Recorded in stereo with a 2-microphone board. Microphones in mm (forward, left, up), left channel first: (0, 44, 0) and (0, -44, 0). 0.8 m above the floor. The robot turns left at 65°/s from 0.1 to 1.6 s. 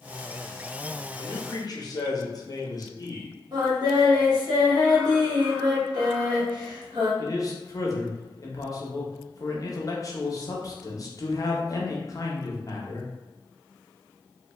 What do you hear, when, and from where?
1.2 s a man speaking: 60° left (ahead or behind), 0.6 m; by 3.3 s 45° left (ahead or behind), 0.6 m
3.5 s singing: 50° right (ahead or behind), 0.9 m
7.2 s a man speaking: 40° left (ahead or behind), 0.6 m